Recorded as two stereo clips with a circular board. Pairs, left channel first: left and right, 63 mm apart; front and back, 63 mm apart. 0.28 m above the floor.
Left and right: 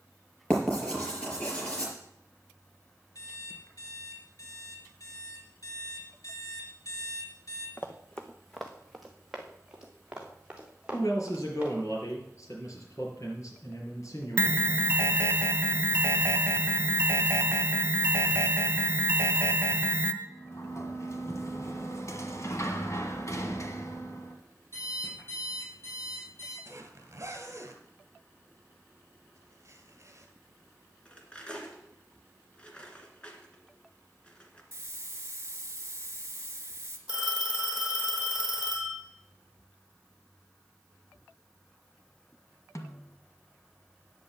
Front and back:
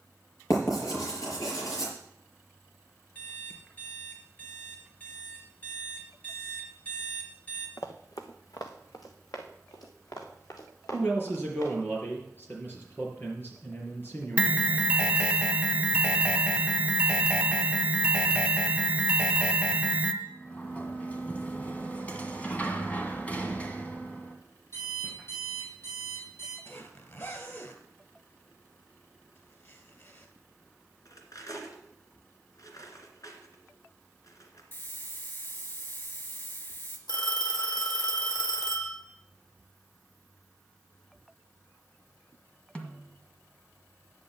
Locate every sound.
0.5 s writing: 15° left, 5 m
3.1 s an alarm clock: 65° left, 3 m
7.8 s running footsteps: 30° left, 1.3 m; by 11.8 s 25° right, 5 m
10.9 s a man speaking: 55° left, 4.5 m
14.4 s an alarm: 120° right, 0.9 m
20.2 s a sliding door: 65° left, 1.6 m
24.7 s an alarm clock: 45° left, 6.5 m
26.6 s a zipper: 45° right, 1.8 m
31.1 s cutlery clinking: 15° left, 2 m
34.7 s a hiss: 45° right, 2 m
37.1 s a phone ringing: 20° right, 5.5 m
42.8 s a snare drum: 70° left, 1.4 m